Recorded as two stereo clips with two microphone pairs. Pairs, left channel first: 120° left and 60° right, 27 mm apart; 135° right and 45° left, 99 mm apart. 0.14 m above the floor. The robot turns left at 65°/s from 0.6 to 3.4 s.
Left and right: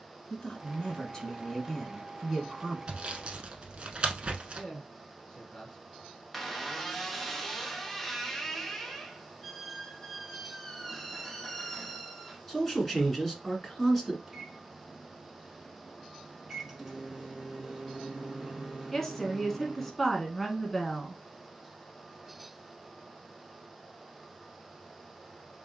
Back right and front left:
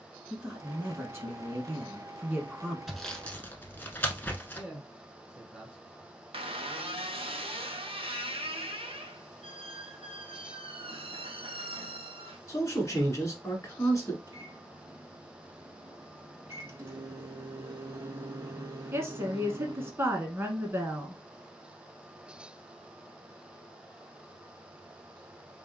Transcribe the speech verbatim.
He thought never to marry again. He had promised. Yeah. Social changes are constant. Yes, sir, he has hit the spot and rung the bell.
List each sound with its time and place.
0.3 s a woman speaking: 105° left, 1.2 m; by 2.8 s 35° right, 1.2 m
2.9 s sawing: 40° right, 0.8 m; by 4.7 s 75° right, 0.8 m
4.5 s a man speaking: 120° left, 1.7 m
6.3 s a squeak: 30° left, 0.6 m
12.5 s a man speaking: 160° right, 1.6 m
14.3 s a microwave: 10° left, 0.9 m
18.9 s a woman speaking: 50° left, 1.1 m